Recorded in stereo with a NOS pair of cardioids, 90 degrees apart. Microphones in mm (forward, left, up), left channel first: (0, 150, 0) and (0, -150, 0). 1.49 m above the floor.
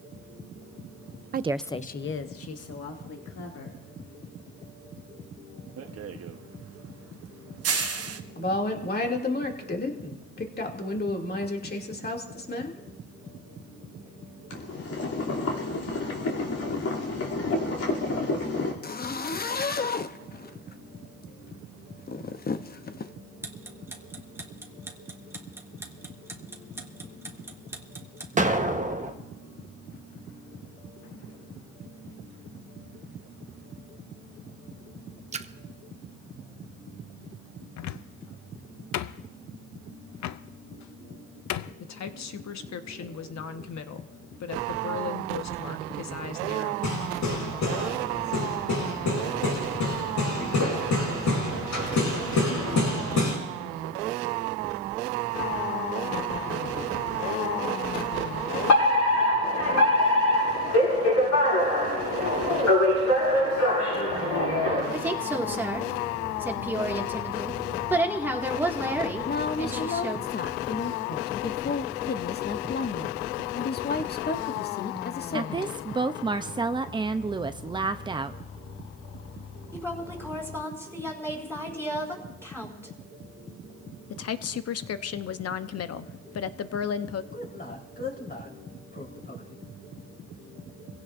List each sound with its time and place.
1.3 s a woman speaking: 35° right, 0.6 m; by 3.8 s 65° left, 3 m
5.8 s a rattle: 50° right, 1.2 m
8.3 s a woman speaking: 30° left, 2.5 m
14.5 s boiling: 55° left, 3 m
18.8 s a zipper: 30° left, 0.8 m
23.4 s ticking: 10° right, 1.4 m
28.4 s an explosion: 25° right, 1.2 m
35.3 s a splash: 20° right, 0.7 m
37.8 s a cupboard door: 70° left, 0.6 m
41.8 s a woman speaking: 60° left, 1.3 m
46.8 s hammering: 70° left, 5.5 m
58.7 s a fire alarm: 70° left, 7.5 m
64.9 s a woman speaking: 5° right, 2 m
69.3 s a woman speaking: 35° left, 0.8 m
75.3 s a woman speaking: 15° right, 0.6 m
79.7 s a woman speaking: 5° left, 4.5 m
84.1 s a woman speaking: 55° left, 0.9 m
87.3 s a man speaking: 30° left, 4 m